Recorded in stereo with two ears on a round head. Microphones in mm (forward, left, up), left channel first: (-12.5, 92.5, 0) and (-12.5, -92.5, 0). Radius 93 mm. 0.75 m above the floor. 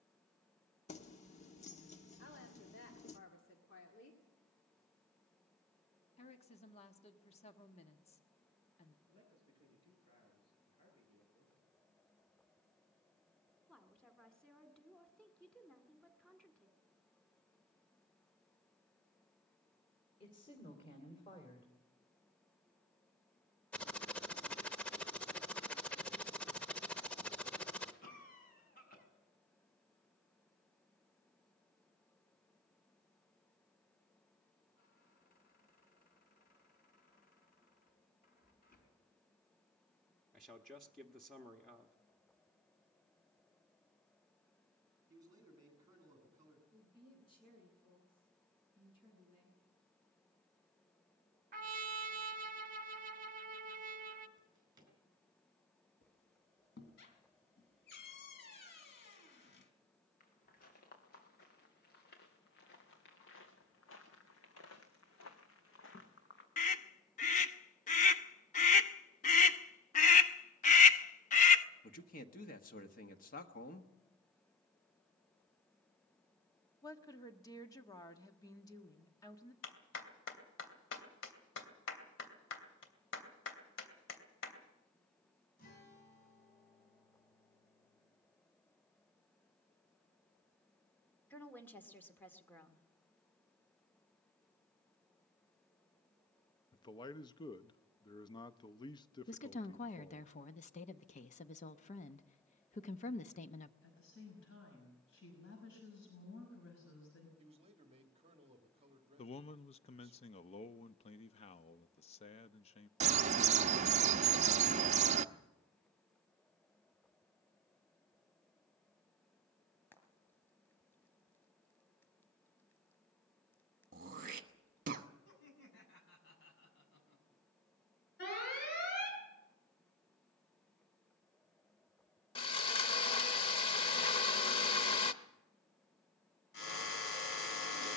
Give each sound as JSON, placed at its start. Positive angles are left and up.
{"t": 0.9, "sound": "keys jangling", "side_deg": 35, "distance_m": 1.2}
{"t": 2.2, "sound": "a woman speaking", "side_deg": 65, "distance_m": 2.5}
{"t": 6.2, "sound": "a woman speaking", "side_deg": 30, "distance_m": 1.2}
{"t": 9.1, "sound": "a man speaking", "side_deg": 30, "distance_m": 9.5}
{"t": 13.7, "sound": "a woman speaking", "side_deg": 5, "distance_m": 2.0}
{"t": 20.2, "sound": "a woman speaking", "side_deg": 25, "distance_m": 2.5}
{"t": 23.7, "sound": "typing on a keyboard", "side_deg": 5, "distance_m": 1.1}
{"t": 28.0, "sound": "a cough", "side_deg": 45, "distance_m": 5.5}
{"t": 34.8, "sound": "a squeak", "side_deg": 45, "distance_m": 5.5}
{"t": 40.3, "sound": "a man speaking", "side_deg": 0, "distance_m": 1.0}
{"t": 45.1, "sound": "a man speaking", "side_deg": -20, "distance_m": 8.0}
{"t": 46.7, "sound": "a woman speaking", "side_deg": 25, "distance_m": 8.5}
{"t": 51.5, "sound": "a trumpet", "side_deg": -45, "distance_m": 1.5}
{"t": 54.4, "sound": "a drawer", "side_deg": -20, "distance_m": 6.5}
{"t": 56.0, "sound": "a squeak", "side_deg": 50, "distance_m": 2.5}
{"t": 60.2, "sound": "footsteps", "side_deg": 45, "distance_m": 5.0}
{"t": 66.6, "sound": "a scream", "side_deg": 35, "distance_m": 0.9}
{"t": 71.8, "sound": "a man speaking", "side_deg": 40, "distance_m": 1.4}
{"t": 76.8, "sound": "a woman speaking", "side_deg": 20, "distance_m": 1.5}
{"t": 79.6, "sound": "a clap", "side_deg": 65, "distance_m": 3.0}
{"t": 85.6, "sound": "a guitar", "side_deg": 45, "distance_m": 6.5}
{"t": 91.3, "sound": "a woman speaking", "side_deg": 10, "distance_m": 1.9}
{"t": 96.7, "sound": "a man speaking", "side_deg": 20, "distance_m": 0.6}
{"t": 99.3, "sound": "a woman speaking", "side_deg": 35, "distance_m": 0.8}
{"t": 103.8, "sound": "a woman speaking", "side_deg": 60, "distance_m": 6.0}
{"t": 107.4, "sound": "a man speaking", "side_deg": -30, "distance_m": 1.8}
{"t": 109.2, "sound": "a man speaking", "side_deg": 30, "distance_m": 0.5}
{"t": 113.0, "sound": "a bird", "side_deg": -35, "distance_m": 0.6}
{"t": 119.9, "sound": "frying", "side_deg": 10, "distance_m": 2.5}
{"t": 123.9, "sound": "throat clearing", "side_deg": -40, "distance_m": 1.2}
{"t": 125.2, "sound": "laughter", "side_deg": 60, "distance_m": 6.5}
{"t": 128.2, "sound": "an alarm", "side_deg": 50, "distance_m": 9.5}
{"t": 132.3, "sound": "sawing", "side_deg": 25, "distance_m": 0.8}
{"t": 136.5, "sound": "a drill", "side_deg": 65, "distance_m": 7.5}